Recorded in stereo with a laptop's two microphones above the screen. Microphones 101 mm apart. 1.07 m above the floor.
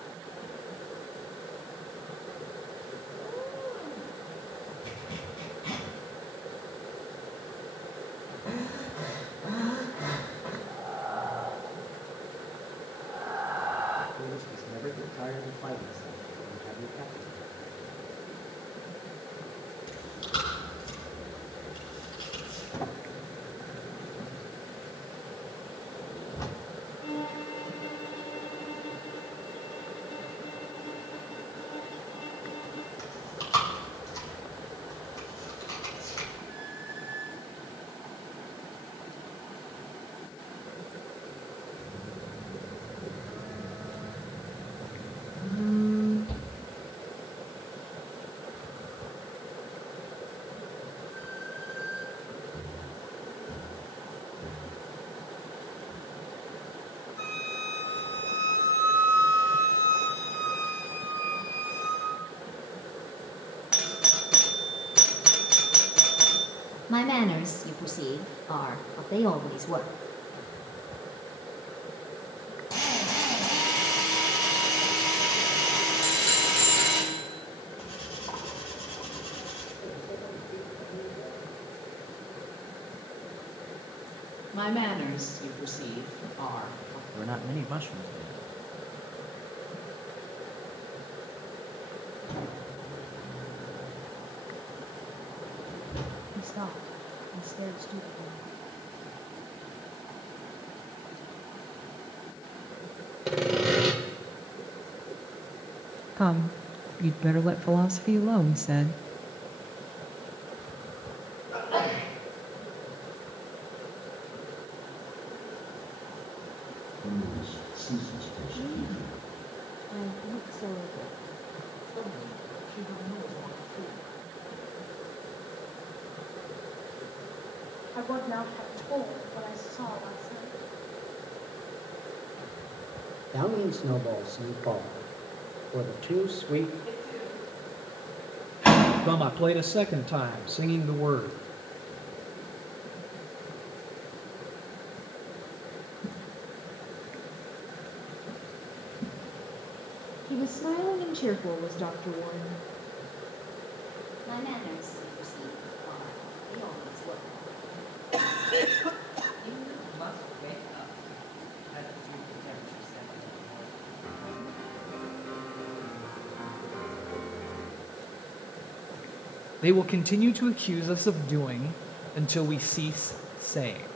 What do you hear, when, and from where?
3.1 s a cat meowing: 20° left (ahead or behind), 2 m
4.8 s a zipper: 55° left (ahead or behind), 4.5 m
8.4 s breathing: 25° left (ahead or behind), 6.5 m
10.7 s breathing: 20° right (ahead or behind), 3.5 m
14.2 s a man speaking: 35° left (ahead or behind), 8.5 m
19.9 s chewing: 65° left (ahead or behind), 6 m
22.7 s a sliding door: 30° left (ahead or behind), 1.3 m
27.0 s a violin: 40° left (ahead or behind), 3 m
33.0 s chewing: 35° left (ahead or behind), 4.5 m
36.5 s a squeak: 20° right (ahead or behind), 3.5 m
41.8 s a phone buzzing: 5° left (ahead or behind), 5 m
46.3 s a shout: 75° left (ahead or behind), 3 m
51.1 s a squeak: 20° left (ahead or behind), 9 m
52.5 s a thud: 70° left (ahead or behind), 5 m
57.2 s a flute: 30° left (ahead or behind), 2.5 m
63.7 s a doorbell: 10° right (ahead or behind), 1.0 m
66.9 s a woman speaking: 45° left (ahead or behind), 1.2 m
72.7 s a drill: 40° left (ahead or behind), 7.5 m
76.0 s a bicycle bell: 80° left, 3.5 m
77.8 s cutlery clinking: 80° left, 2.5 m
79.8 s a microwave: 80° left, 4.5 m
84.5 s a woman speaking: 60° left (ahead or behind), 2.5 m
87.1 s a man speaking: 20° right (ahead or behind), 0.5 m
92.3 s a sliding door: 80° left, 3.5 m
96.3 s a woman speaking: 55° right (ahead or behind), 1.4 m
103.2 s sawing: 5° right (ahead or behind), 2.5 m
106.2 s a woman speaking: 10° right (ahead or behind), 0.7 m
111.5 s a sneeze: 65° left (ahead or behind), 7.5 m
117.0 s a man speaking: 65° left (ahead or behind), 7 m
118.5 s a woman speaking: 20° left (ahead or behind), 0.6 m
122.0 s a man speaking: 60° left (ahead or behind), 2.5 m
128.0 s a woman speaking: 40° left (ahead or behind), 3.5 m
133.3 s a man speaking: 85° right, 1.9 m
136.9 s a door slam: 20° left (ahead or behind), 1.4 m
139.1 s a man speaking: 65° right (ahead or behind), 0.6 m
146.0 s a whoosh: 80° left, 4.5 m
150.3 s a woman speaking: 50° left (ahead or behind), 0.6 m
154.2 s a woman speaking: 80° left, 3.5 m
158.1 s a cough: 85° right, 1.2 m
159.4 s a man speaking: 55° left (ahead or behind), 6.5 m
164.0 s a piano: 20° left (ahead or behind), 7 m
169.6 s a man speaking: 15° left (ahead or behind), 0.7 m